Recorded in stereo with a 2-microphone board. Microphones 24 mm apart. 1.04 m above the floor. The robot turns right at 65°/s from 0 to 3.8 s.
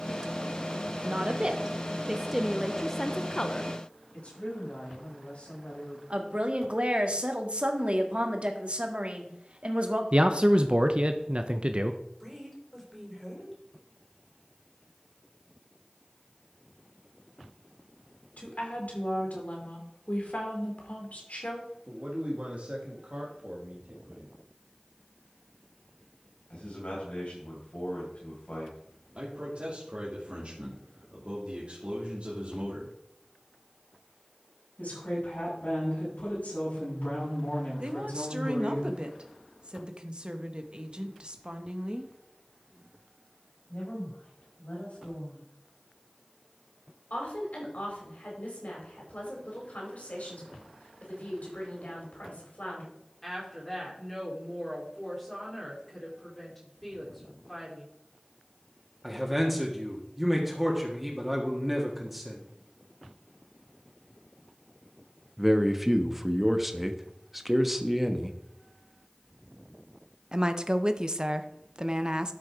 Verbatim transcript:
Not a bit. They stimulate your sense of color. It's really light unless somebody would... A brilliant glare settled suddenly upon the deck of the submarine and was well... The officer was bored. He had nothing to do. Afraid of being heard? To add to our dilemma, we found the pumps choke. What do we want a second cart for, Meeting Queen? As his imagination went forward to a fight. I protest, cried the Frenchman, above the explosions of his motor. His crepe hat band had put itself in brown mourning. They want stirring up a bit, said the conservative agent despondingly. Never mind. Let us go on. Often and often had Miss Mapp had pleasant little conversations with her, with a view to bringing down the price of flounder. After that, no moral force on earth could have prevented Felix from fighting. I have answered you. You may torture me, but I will never consent. Very few, for your sake. Scarcely any. Am I to go with you, sir? The man asked.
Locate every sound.
1.0 s a woman speaking: 95° right, 0.6 m; by 3.7 s 80° left, 0.6 m
4.1 s a woman speaking: 60° left (ahead or behind), 7 m
6.1 s a woman speaking: 50° right (ahead or behind), 1.7 m
10.1 s a man speaking: 45° right (ahead or behind), 0.7 m
12.2 s a woman speaking: centre (ahead or behind), 3.5 m
18.4 s a woman speaking: 75° left (ahead or behind), 3 m
21.9 s a man speaking: 60° right (ahead or behind), 2 m
26.5 s a man speaking: 80° left, 5 m
29.1 s a man speaking: 50° right (ahead or behind), 2.5 m
34.8 s a woman speaking: 85° left, 7.5 m
37.8 s a woman speaking: 40° right (ahead or behind), 1.3 m
43.7 s a woman speaking: 80° left, 5.5 m
47.1 s a woman speaking: 80° left, 5 m
53.2 s a woman speaking: 10° left (ahead or behind), 3 m
59.0 s a man speaking: 5° right (ahead or behind), 1.7 m
65.4 s a man speaking: 10° right (ahead or behind), 1.1 m
70.3 s a woman speaking: 30° right (ahead or behind), 0.9 m